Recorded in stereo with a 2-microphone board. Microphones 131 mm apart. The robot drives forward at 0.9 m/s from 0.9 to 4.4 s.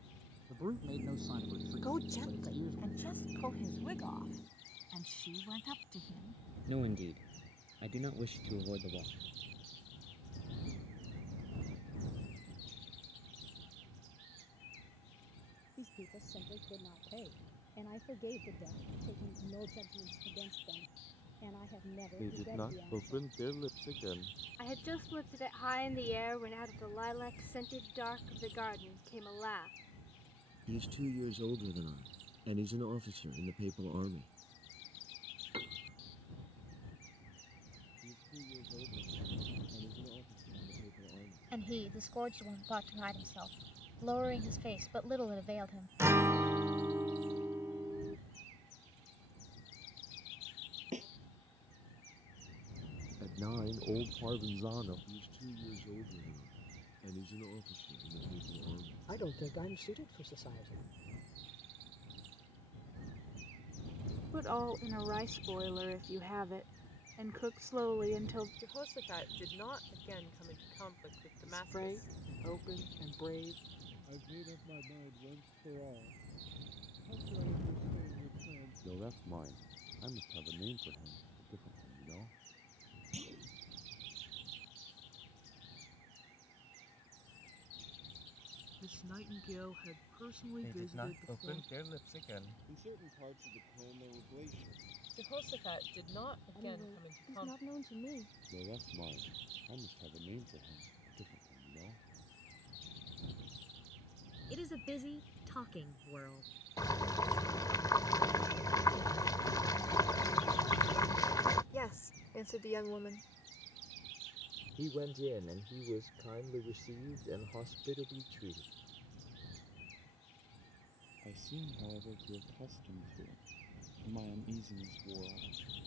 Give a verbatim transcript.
The brute made no sign of retreat. Go gently and just pull his wig off. And she went up to him. No, indeed. I do not wish to avoid the wall. These people simply could not pay, and I forgave the debt, taking no judgments against them, and I have never they did not the open their lips again. I had just lifted it high in the air when out of the lilac-scented dark of the garden came a laugh. He is two years older than I, and he's an officer in the Papal Army. He is two years older than I, and he's an officer in the Papal Army. And he, the scourged one, thought to hide himself, lowering his face, but little it availed him. At nine, old Parvenzano. He's two years older than I, and he's an officer in the Papal Army. I don't think I'm suited for society. Put all in a rice boiler if you have it, and cook slowly until Jehoshaphat did not again come into conflict with Damascus. Frank and open and brave. I've made up my mind once for all. How should I understand your plan? No, that's mine. I must have a name for him. A different one, you know? Miss Nightingale had personally they visited did not the open their lips again. In certain parts of the cone there were glaciers. Jehoshaphat did not again anyway, come into conflict. He's not known to me. No, that's mine. I must have a name for him. A different one, you know? It is a busy, talking world. Yes, answered the young woman. He went in, and he was kindly received and hospitably treated. I seem, however, to have accustomed to, and my uneasiness wore off.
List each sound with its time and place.
0.5 s a man speaking: 35° right (ahead or behind); by 2.8 s 40° right (ahead or behind)
1.8 s a woman speaking: 30° left (ahead or behind); by 6.4 s 10° left (ahead or behind)
6.7 s a man speaking: 55° right (ahead or behind)
15.8 s a woman speaking: 25° left (ahead or behind)
22.2 s a man speaking: 20° left (ahead or behind)
24.6 s a woman speaking: 15° left (ahead or behind)
30.7 s a man speaking: 55° right (ahead or behind)
35.5 s a piano: 50° right (ahead or behind)
38.0 s a man speaking: 25° left (ahead or behind)
41.5 s a woman speaking: 10° right (ahead or behind)
46.0 s a guitar: 20° right (ahead or behind)
50.9 s a snare drum: 80° right
53.2 s a man speaking: 30° right (ahead or behind)
55.1 s a man speaking: 50° left (ahead or behind)
59.1 s a man speaking: 40° left (ahead or behind)
64.3 s a woman speaking: 20° right (ahead or behind)
68.6 s a woman speaking: 20° left (ahead or behind)
71.4 s a woman speaking: 30° left (ahead or behind)
74.1 s a man speaking: 55° right (ahead or behind)
78.8 s a man speaking: 15° right (ahead or behind)
83.1 s a clunk: 65° right (ahead or behind)
88.8 s a woman speaking: 10° right (ahead or behind)
90.6 s a man speaking: 20° left (ahead or behind)
92.7 s a man speaking: 70° right (ahead or behind)
95.2 s a woman speaking: 45° left (ahead or behind)
96.5 s a woman speaking: 30° left (ahead or behind)
98.5 s a man speaking: 55° right (ahead or behind)
104.5 s a woman speaking: centre (ahead or behind)
106.8 s boiling: 30° left (ahead or behind)
111.7 s a woman speaking: 20° left (ahead or behind)
114.8 s a man speaking: 30° right (ahead or behind)
121.2 s a man speaking: 85° right